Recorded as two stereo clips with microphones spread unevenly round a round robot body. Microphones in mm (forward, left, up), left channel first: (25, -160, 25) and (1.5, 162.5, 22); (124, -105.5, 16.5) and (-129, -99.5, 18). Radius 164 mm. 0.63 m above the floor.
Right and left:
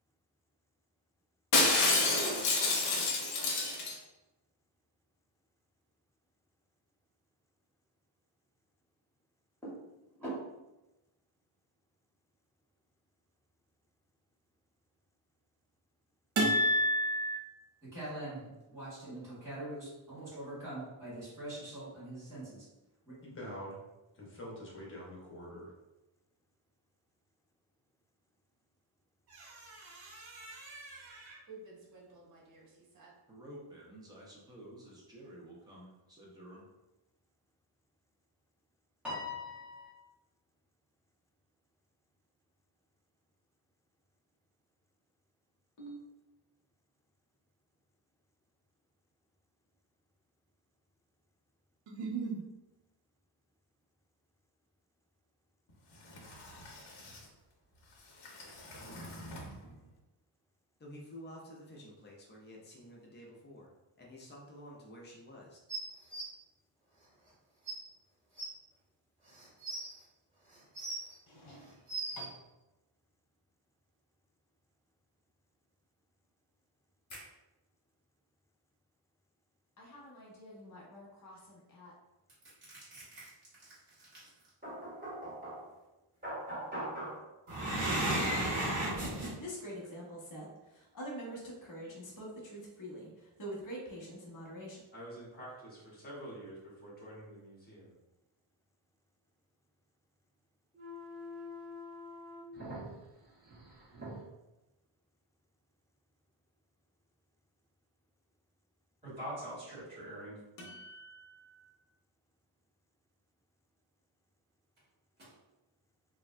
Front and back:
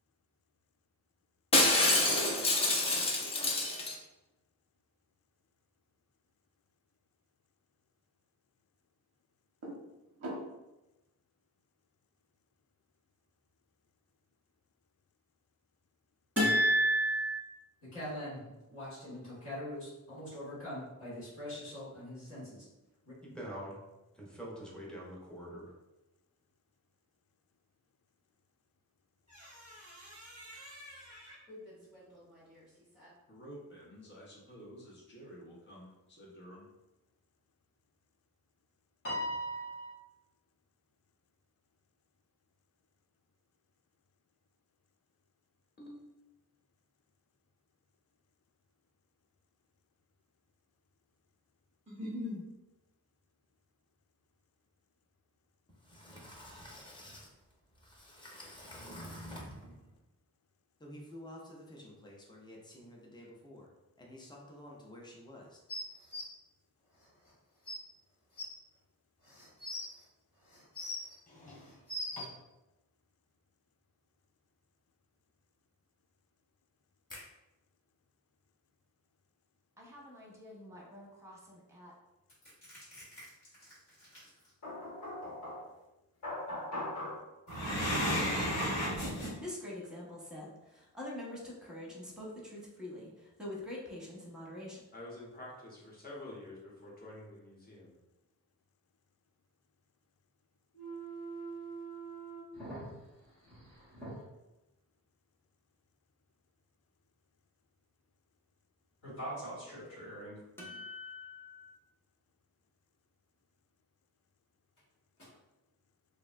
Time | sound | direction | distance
1.5 | breaking glass | 65° right | 0.5 m
9.6 | dishes clattering | 170° right | 0.8 m
16.4 | a guitar | 95° left | 1.0 m
17.8 | a man speaking | 15° left | 1.9 m
23.2 | a man speaking | 85° right | 0.8 m
29.3 | a squeak | 75° left | 1.2 m
31.5 | a woman speaking | 90° left | 1.1 m
33.3 | a man speaking | 20° left | 0.7 m
39.0 | a piano | 10° left | 0.9 m
45.8 | a ringtone | 50° right | 1.0 m
51.9 | a giggle | 105° left | 0.5 m
55.7 | a sliding door | 75° right | 0.7 m
60.8 | a man speaking | 60° right | 0.6 m
65.7 | dishes clattering | 15° left | 1.4 m
71.3 | a drawer | 65° right | 1.1 m
77.1 | a finger snap | 70° right | 1.4 m
79.8 | a woman speaking | 105° right | 0.8 m
82.3 | crushing | 40° left | 1.4 m
84.6 | knocking | 30° left | 1.4 m
87.5 | breathing | 30° left | 1.3 m
89.4 | a woman speaking | 95° right | 0.9 m
94.9 | a man speaking | 35° right | 0.9 m
100.7 | a flute | 35° left | 1.1 m
102.5 | a crack | 75° left | 0.8 m
109.0 | a man speaking | 25° left | 1.8 m
110.6 | a guitar | 80° right | 0.6 m
114.8 | a microwave | 40° left | 1.5 m